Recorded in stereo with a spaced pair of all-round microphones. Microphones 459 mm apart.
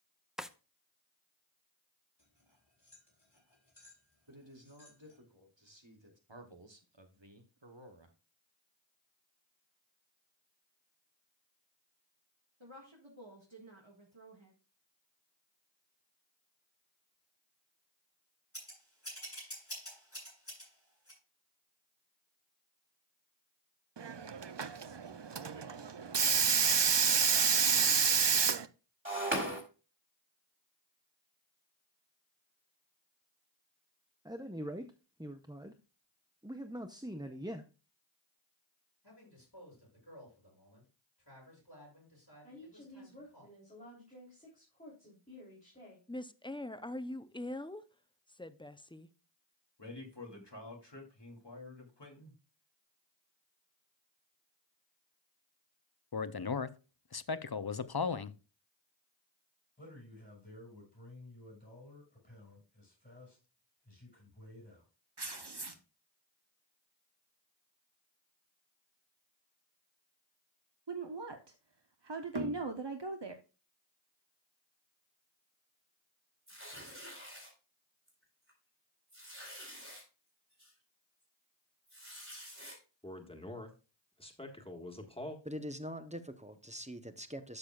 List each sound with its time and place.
0.4 s a drawer: centre (ahead or behind), 0.5 m
2.2 s cutlery clinking: 60° left (ahead or behind), 5 m
4.3 s a man speaking: 70° right (ahead or behind), 2.5 m
6.3 s a man speaking: 70° right (ahead or behind), 1.2 m
12.6 s a woman speaking: 80° right, 1.8 m
18.5 s scissors: 30° left (ahead or behind), 7 m
24.0 s a hiss: 65° right (ahead or behind), 0.5 m
29.1 s breaking glass: 25° right (ahead or behind), 2.5 m
34.2 s a man speaking: 10° right (ahead or behind), 0.6 m
39.0 s a man speaking: 55° left (ahead or behind), 7 m
42.4 s a woman speaking: 15° left (ahead or behind), 3.5 m
46.1 s a woman speaking: 10° left (ahead or behind), 0.6 m
49.8 s a man speaking: 65° left (ahead or behind), 3 m
56.1 s a man speaking: 55° left (ahead or behind), 0.6 m
59.8 s a man speaking: 25° left (ahead or behind), 7 m
65.2 s tearing paper: 60° right (ahead or behind), 1.0 m
70.9 s a woman speaking: 65° right (ahead or behind), 0.8 m
72.3 s knocking: 55° right (ahead or behind), 1.6 m
76.5 s tearing paper: 30° right (ahead or behind), 4.5 m
83.0 s a man speaking: 10° left (ahead or behind), 1.5 m
85.5 s a man speaking: 15° right (ahead or behind), 0.8 m